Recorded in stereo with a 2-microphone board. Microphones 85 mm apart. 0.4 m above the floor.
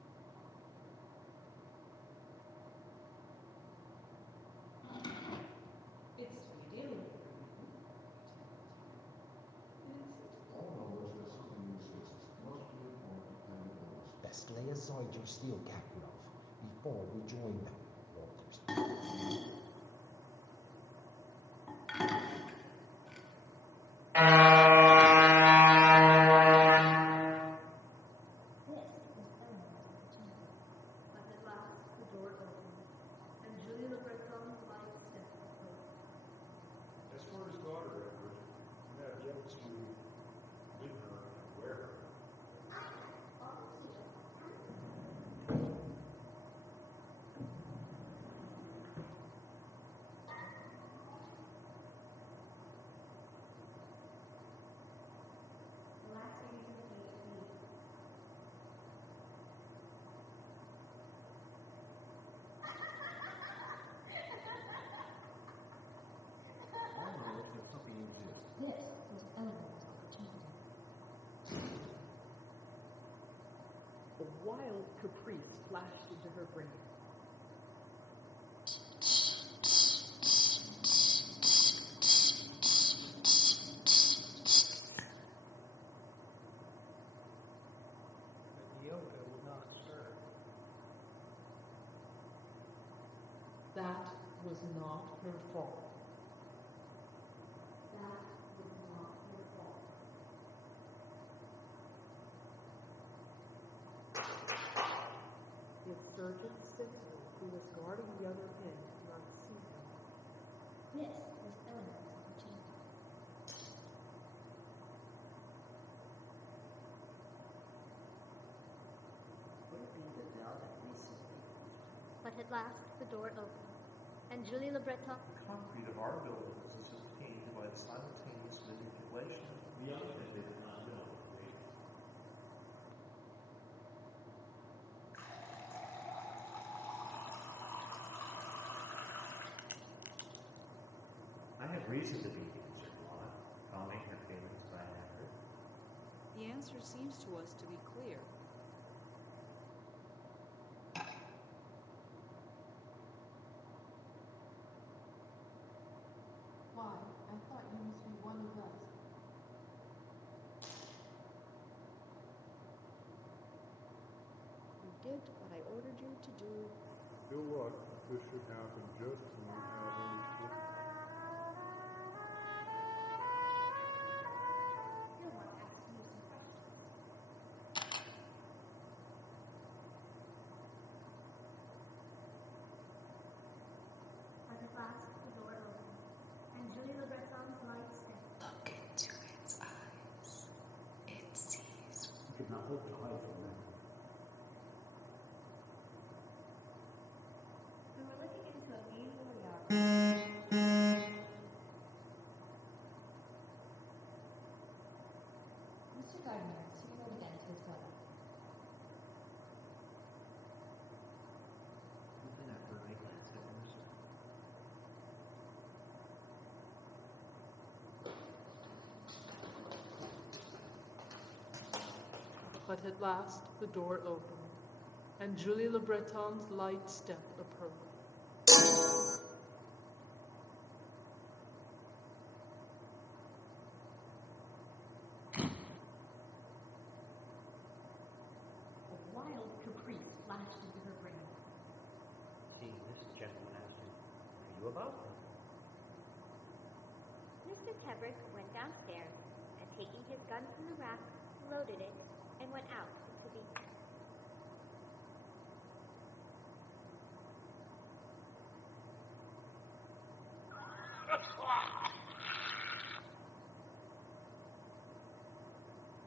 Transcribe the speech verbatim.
It's video recording. All knowledge system uses must be informed and best lay aside your steel cap, love, before we join them, Walters. A wild caprice flashed into her brain. But Yoga would not stir. That was not her fault. That was not her fault. If Sergeant Simpson, who was guarding the other end, did not see him. This was Eleanor's opportunity. Would it be the bell that recently? But at last the door opened, and Julie Le Breton. The concrete of our buildings is sustained by the simultaneous manipulation of the other thing they did not know. I have reason to be concerned, Maud, calming her feelings by an effort. The answer seems to us to be clear. Why? I thought you must be one of us. You did what I ordered you to do. Still what? This should happen just when we have any... Not hope to hide from them. So we're looking into a meaningful reality. Mister Gardner, signal again to the toilet. With an effort, I glanced at Mercer. But at last the door opened, and Julie Le Breton's light step approached. A wild caprice flashed into her brain. Seeing this gentleman asked him, "Are you about?" Mister Tebrick went downstairs, and taking his gun from the rack, loaded it, and went out into the air.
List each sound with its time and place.
4.8 s a drawer: 65° left (ahead or behind), 1.9 m
6.2 s a woman speaking: 70° left (ahead or behind), 6 m
10.5 s a man speaking: 80° left, 10 m
14.2 s a man speaking: 55° left (ahead or behind), 1.7 m
18.7 s dishes clattering: 5° left (ahead or behind), 3 m
24.1 s a car horn: 30° right (ahead or behind), 4.5 m
28.7 s a woman speaking: 50° right (ahead or behind), 2.5 m
31.1 s a woman speaking: 15° right (ahead or behind), 5.5 m
37.1 s a man speaking: 10° left (ahead or behind), 8.5 m
42.7 s a woman speaking: 45° left (ahead or behind), 8.5 m
44.7 s a sliding door: 30° right (ahead or behind), 2.5 m
50.3 s a bell: 75° left (ahead or behind), 7.5 m
56.0 s a woman speaking: 70° left (ahead or behind), 4.5 m
62.6 s laughter: 50° right (ahead or behind), 3.5 m
66.9 s a man speaking: 20° left (ahead or behind), 2.5 m
68.6 s a woman speaking: 65° right (ahead or behind), 3 m
71.5 s a camera shutter: 65° left (ahead or behind), 9.5 m
74.2 s a woman speaking: 20° right (ahead or behind), 1.1 m
78.7 s a hiss: 85° left, 0.9 m
84.7 s a whoosh: 30° left (ahead or behind), 1.0 m
88.5 s a man speaking: 20° right (ahead or behind), 1.8 m
93.8 s a woman speaking: 10° right (ahead or behind), 1.8 m
97.9 s a woman speaking: 80° left, 7.5 m
104.1 s a clap: 40° right (ahead or behind), 5.5 m
105.8 s a woman speaking: 30° left (ahead or behind), 1.5 m
110.9 s a woman speaking: centre (ahead or behind), 6 m
113.5 s cutlery clinking: 40° left (ahead or behind), 8.5 m
119.7 s a man speaking: 30° right (ahead or behind), 3.5 m
122.2 s a woman speaking: 15° right (ahead or behind), 1.0 m
125.3 s a man speaking: 30° left (ahead or behind), 2.5 m
129.8 s a man speaking: 40° left (ahead or behind), 6 m
135.1 s a running tap: 30° left (ahead or behind), 3 m
139.6 s a crack: 25° right (ahead or behind), 1.0 m
141.6 s a man speaking: 35° right (ahead or behind), 5.5 m
146.3 s a woman speaking: 5° right (ahead or behind), 0.8 m
150.9 s tapping: centre (ahead or behind), 5.5 m
156.7 s a woman speaking: 45° left (ahead or behind), 3 m
160.6 s a dropped coin: 25° left (ahead or behind), 4.5 m
164.8 s a woman speaking: 10° right (ahead or behind), 0.9 m
167.3 s a man speaking: 35° left (ahead or behind), 1.1 m
169.5 s a trumpet: 60° right (ahead or behind), 1.0 m
175.2 s a woman speaking: 20° right (ahead or behind), 6 m
177.8 s a camera shutter: 80° left, 0.9 m
184.5 s a woman speaking: 30° left (ahead or behind), 4 m
188.4 s whispering: 5° left (ahead or behind), 3 m
192.3 s a man speaking: 30° right (ahead or behind), 5.5 m
198.0 s a woman speaking: 25° right (ahead or behind), 3 m
199.7 s an alarm: 35° right (ahead or behind), 4 m
205.9 s a woman speaking: 60° right (ahead or behind), 2.5 m
212.2 s a man speaking: 20° left (ahead or behind), 5.5 m
218.0 s footsteps: 70° right (ahead or behind), 4.5 m; by 222.6 s 30° right (ahead or behind), 4 m
222.7 s a woman speaking: centre (ahead or behind), 1.1 m
228.5 s a chime: 45° right (ahead or behind), 0.6 m
235.3 s a camera shutter: 15° right (ahead or behind), 0.6 m
238.9 s a woman speaking: 15° left (ahead or behind), 3 m
242.5 s a man speaking: 25° right (ahead or behind), 1.9 m
247.4 s a woman speaking: 20° right (ahead or behind), 1.3 m
253.6 s tapping: 20° left (ahead or behind), 0.8 m
260.5 s a cough: 15° left (ahead or behind), 0.8 m